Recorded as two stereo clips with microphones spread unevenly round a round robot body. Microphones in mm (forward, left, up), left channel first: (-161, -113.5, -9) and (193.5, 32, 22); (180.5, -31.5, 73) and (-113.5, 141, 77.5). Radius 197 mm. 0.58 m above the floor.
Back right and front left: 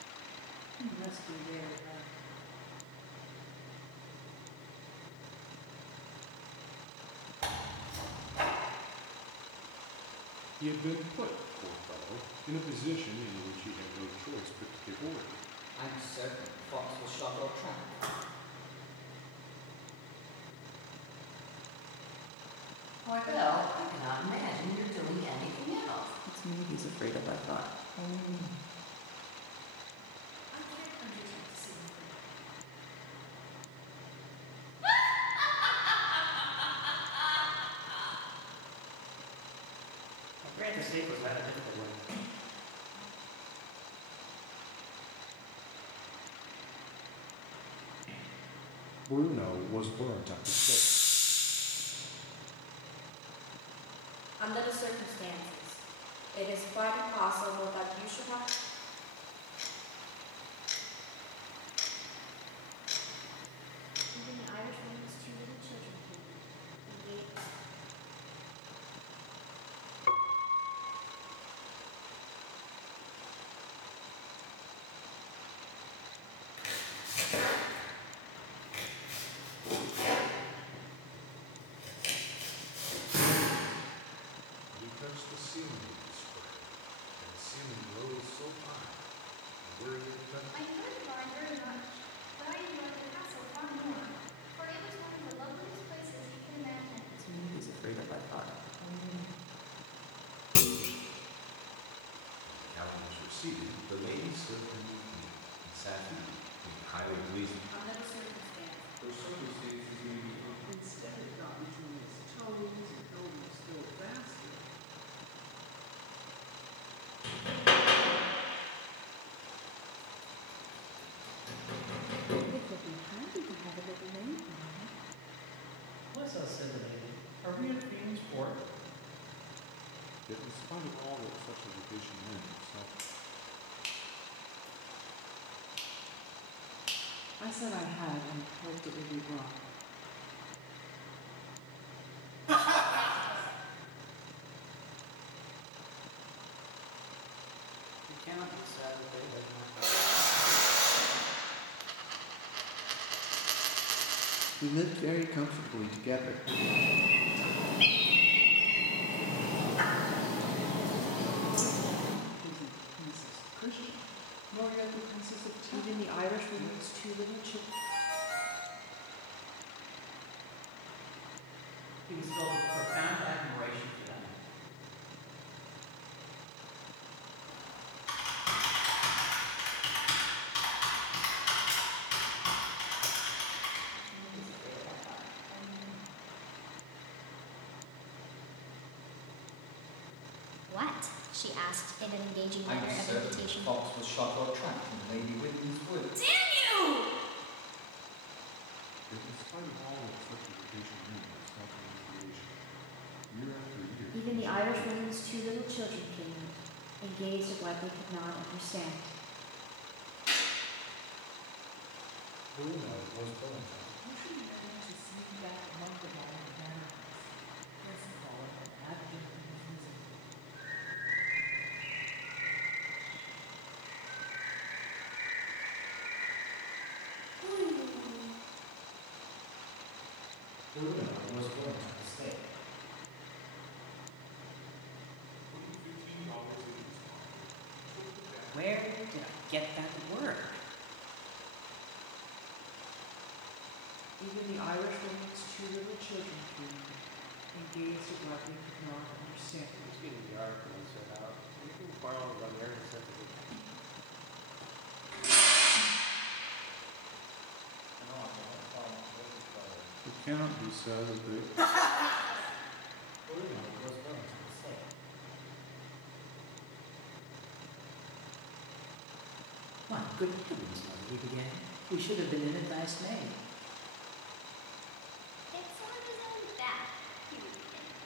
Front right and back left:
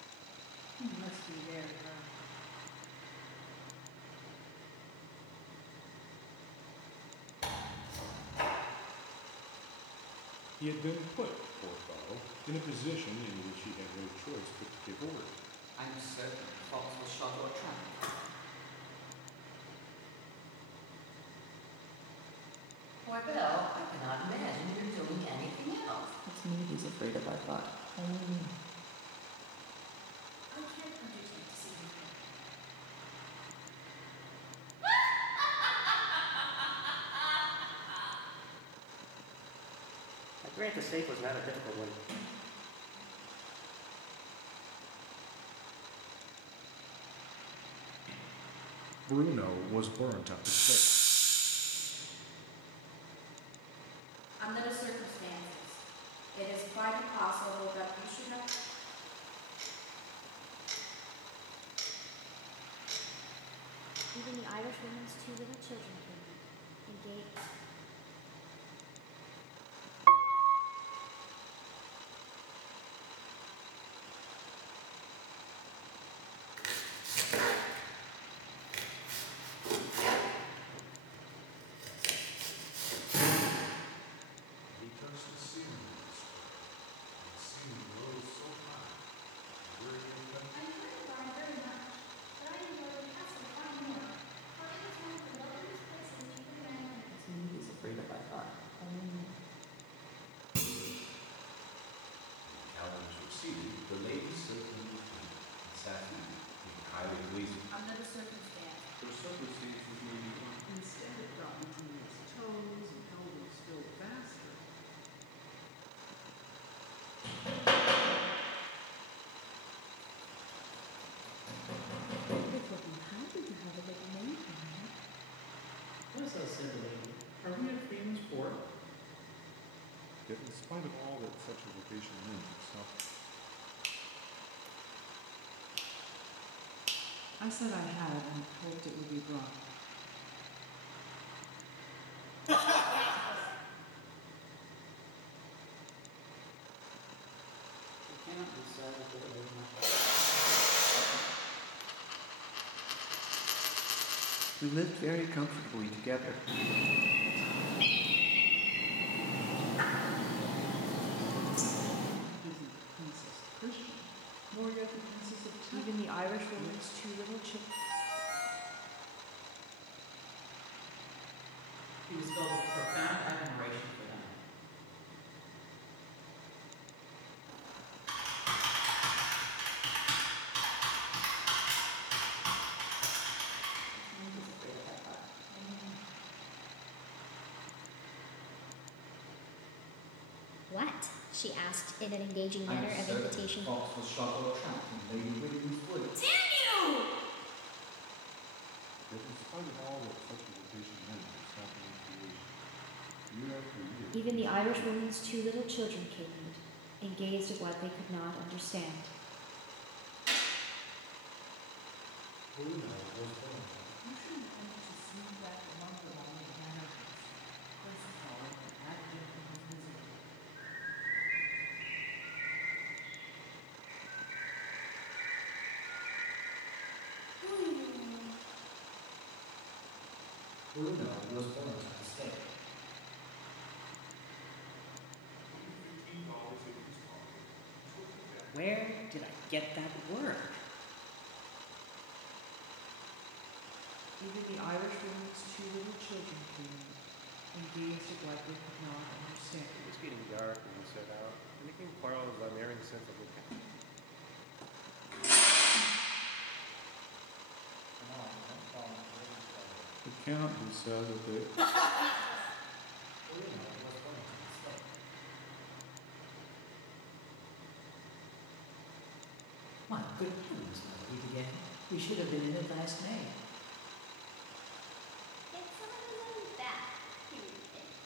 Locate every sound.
0.8 s a woman speaking: 110° right, 1.4 m
7.4 s tearing paper: 30° left, 3 m
10.6 s a man speaking: 15° right, 0.8 m
15.8 s a man speaking: 130° left, 1.4 m
17.9 s a splash: 10° right, 1.8 m
23.1 s a woman speaking: 160° left, 2.5 m
26.3 s a woman speaking: 150° right, 0.8 m
30.5 s a woman speaking: 90° left, 4 m
34.8 s a giggle: 170° left, 3 m
40.4 s a man speaking: 70° left, 1.2 m
42.1 s a sliding door: 110° left, 2 m
49.1 s a man speaking: 140° left, 0.7 m
50.5 s a hiss: 135° left, 0.7 m
54.4 s a woman speaking: 85° right, 2.5 m
58.5 s ticking: 170° left, 0.8 m
64.1 s a woman speaking: 75° left, 0.7 m
67.4 s a drawer: 145° left, 1.8 m
70.1 s a piano: 135° left, 0.7 m
76.6 s chopping: 130° left, 0.9 m
83.1 s a drill: 85° left, 3 m
84.7 s a man speaking: 30° right, 3 m
90.5 s a woman speaking: 75° right, 3.5 m
97.1 s a woman speaking: 115° right, 1.2 m
100.5 s a clunk: 150° right, 0.6 m
102.5 s a man speaking: 10° right, 2 m
107.7 s a woman speaking: 150° left, 1.5 m
109.0 s a man speaking: 90° left, 1.7 m
110.7 s a woman speaking: 20° right, 0.8 m
117.2 s hammering: 110° right, 1.5 m
122.5 s a woman speaking: 55° right, 0.6 m
126.1 s a man speaking: 25° left, 2.5 m
130.3 s a man speaking: 175° left, 0.7 m
133.0 s a finger snap: 120° left, 0.7 m
137.4 s a woman speaking: 125° left, 0.8 m
142.5 s laughter: 30° left, 0.9 m
148.1 s a man speaking: 135° right, 1.3 m
149.8 s a whoosh: 35° left, 2.5 m
151.8 s a dropped coin: 15° left, 0.6 m
154.6 s a man speaking: 110° right, 0.8 m
156.5 s a bird: 90° right, 1.9 m
162.2 s a woman speaking: 165° right, 0.8 m
165.7 s a woman speaking: 120° right, 0.6 m
167.7 s a ringtone: 100° left, 3 m
172.1 s a woman speaking: 95° left, 3 m
177.5 s typing on a keyboard: 160° left, 2.5 m
183.9 s a woman speaking: 95° left, 2.5 m
190.7 s a woman speaking: 30° left, 0.7 m
192.7 s a man speaking: 130° right, 2.5 m
196.2 s a shout: 40° right, 1.6 m
199.1 s a man speaking: 130° right, 1.4 m
204.1 s a woman speaking: 100° left, 0.7 m
210.3 s a gunshot: 145° left, 3 m
212.5 s a man speaking: 90° right, 3.5 m
214.0 s a woman speaking: 40° right, 2 m
220.6 s a bird: 80° left, 3.5 m
227.4 s a child speaking: 15° right, 1.9 m
230.7 s a man speaking: 90° left, 4 m
235.5 s a man speaking: straight ahead, 3 m
238.5 s a man speaking: 30° left, 1.0 m
244.2 s a woman speaking: 175° left, 0.7 m
249.8 s a man speaking: 95° left, 0.7 m
253.5 s a splash: 50° left, 1.8 m
258.0 s a man speaking: 130° right, 2.5 m
260.1 s a man speaking: 10° right, 0.8 m
261.6 s laughter: 90° right, 0.7 m
263.2 s a man speaking: 110° left, 3 m
269.9 s a man speaking: 40° right, 1.1 m
275.5 s a woman speaking: 125° right, 1.2 m